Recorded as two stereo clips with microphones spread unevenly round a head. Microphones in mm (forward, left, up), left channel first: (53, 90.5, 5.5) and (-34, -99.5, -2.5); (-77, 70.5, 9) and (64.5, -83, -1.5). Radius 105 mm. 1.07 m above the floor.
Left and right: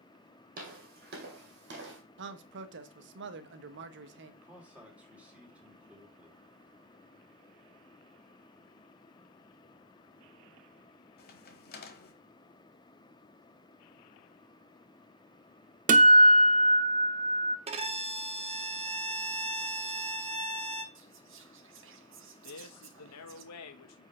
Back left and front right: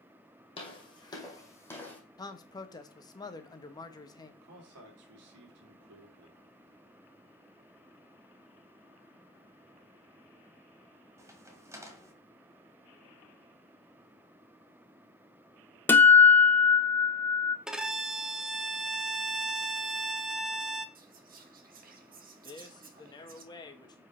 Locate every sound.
0.6 s footsteps: 165° right, 2.5 m; by 2.0 s 145° right, 2.5 m
2.2 s a man speaking: 155° right, 0.9 m
4.4 s a man speaking: 30° right, 2.5 m
11.2 s a crack: 30° left, 1.4 m
15.9 s a guitar: 155° right, 0.6 m
17.7 s a violin: 135° right, 0.7 m
20.9 s whispering: 95° right, 1.2 m
22.4 s a man speaking: 60° left, 1.2 m